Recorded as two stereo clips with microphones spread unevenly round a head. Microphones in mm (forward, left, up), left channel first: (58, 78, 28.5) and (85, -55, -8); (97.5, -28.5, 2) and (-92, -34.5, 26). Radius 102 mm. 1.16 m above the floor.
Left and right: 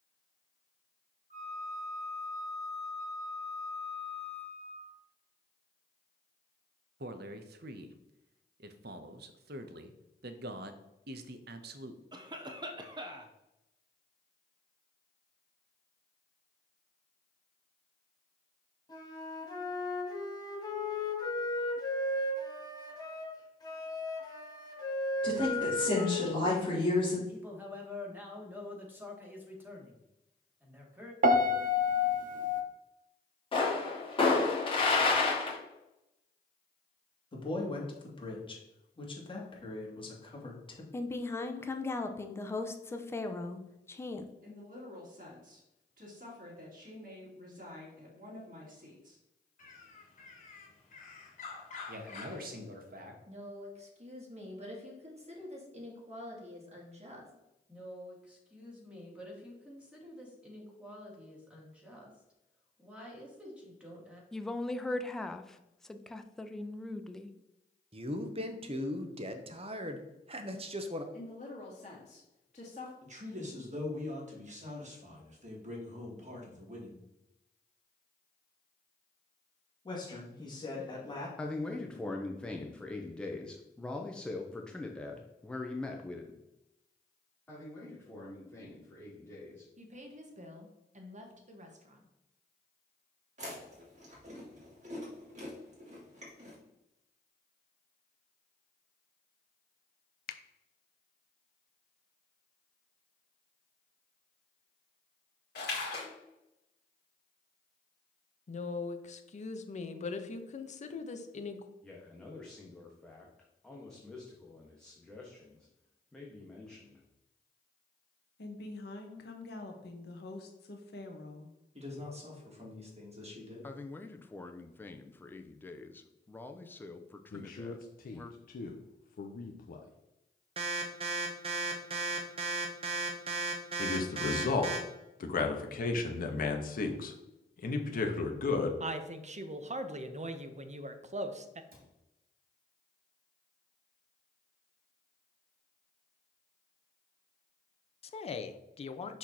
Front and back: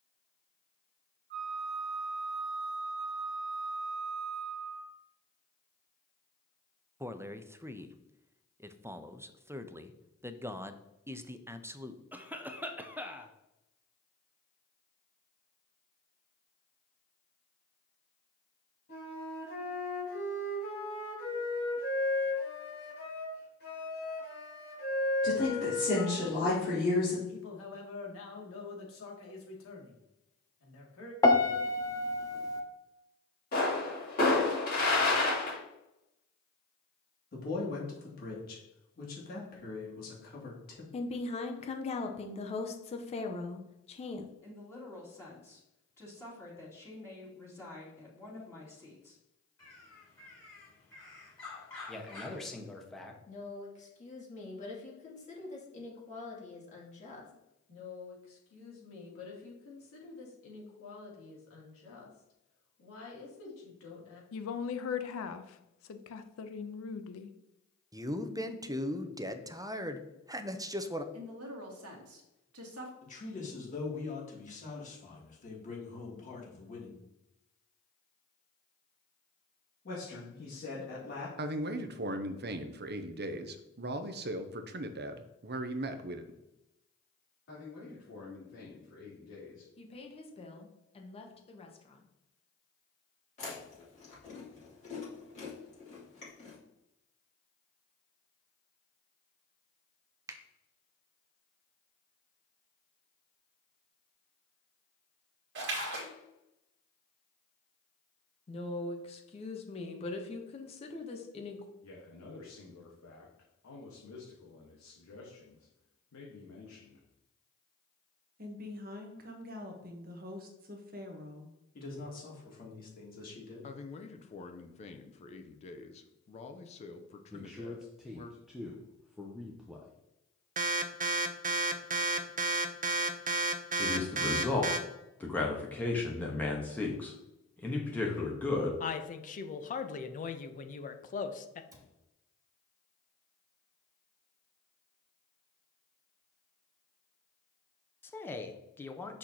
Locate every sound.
1.3 s a flute: 140° right, 1.3 m
7.0 s a man speaking: 100° right, 0.5 m
12.1 s a cough: 95° right, 0.6 m
18.9 s a flute: 50° left, 2 m
25.2 s a woman speaking: 50° left, 3.5 m
27.3 s a man speaking: 5° right, 2.5 m
31.2 s a piano: 70° right, 0.7 m
33.5 s a pop: 50° left, 3 m
37.3 s a man speaking: 50° left, 2.5 m
40.9 s a woman speaking: 20° left, 0.7 m
44.4 s a woman speaking: 75° right, 2.5 m
49.6 s a bird: 75° left, 3 m
51.9 s a man speaking: 85° right, 1.3 m
53.3 s a woman speaking: 45° right, 2.5 m
57.7 s a woman speaking: straight ahead, 2.5 m
64.3 s a woman speaking: 15° left, 0.6 m
67.9 s a man speaking: 105° right, 0.6 m
71.1 s a woman speaking: 165° left, 1.7 m
73.0 s a man speaking: 50° right, 2.5 m
79.8 s a man speaking: 40° left, 1.9 m
81.4 s a man speaking: 160° right, 0.5 m
87.5 s a man speaking: 25° left, 3 m
89.8 s a woman speaking: 55° right, 1.3 m
93.4 s chewing: 50° right, 3 m
100.3 s a finger snap: 105° left, 0.5 m
105.5 s a splash: 140° left, 1.9 m
108.5 s a woman speaking: 65° left, 0.9 m
111.8 s a man speaking: 15° left, 1.4 m
118.4 s a woman speaking: 130° left, 1.1 m
121.8 s a man speaking: 40° right, 3 m
123.6 s a man speaking: 15° left, 0.6 m
127.3 s a man speaking: 90° left, 0.7 m
130.6 s an alarm: 130° right, 0.6 m
133.8 s a man speaking: 85° left, 1.0 m
138.8 s a woman speaking: 45° right, 0.7 m
141.7 s a cupboard door: 115° right, 1.4 m
148.0 s a man speaking: 65° left, 0.6 m